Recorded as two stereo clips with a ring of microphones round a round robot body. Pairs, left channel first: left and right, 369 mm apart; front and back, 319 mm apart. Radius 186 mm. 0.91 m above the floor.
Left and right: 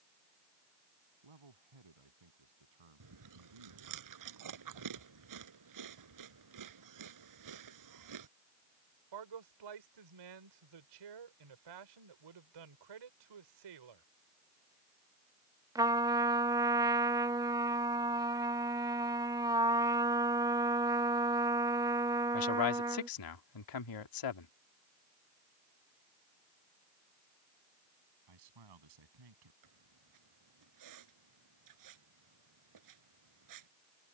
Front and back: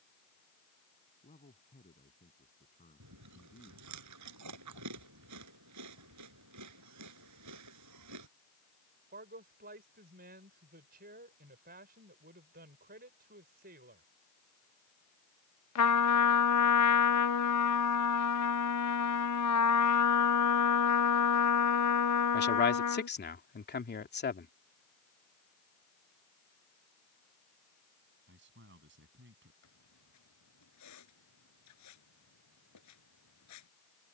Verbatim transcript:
Level-headed, I think, is the term. Indeed. Fargo spliced his man to the chair in a fashion that would have done credit to a sailor. I shall rise at six now, and come here at seven. I smiled as I thanked him.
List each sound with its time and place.
1.2 s a man speaking: 70° right
3.0 s chewing: 130° right
9.1 s a man speaking: 115° right
15.8 s a trumpet: 10° right
22.3 s a man speaking: 60° left
28.3 s a man speaking: 120° right
29.6 s a squeak: 50° right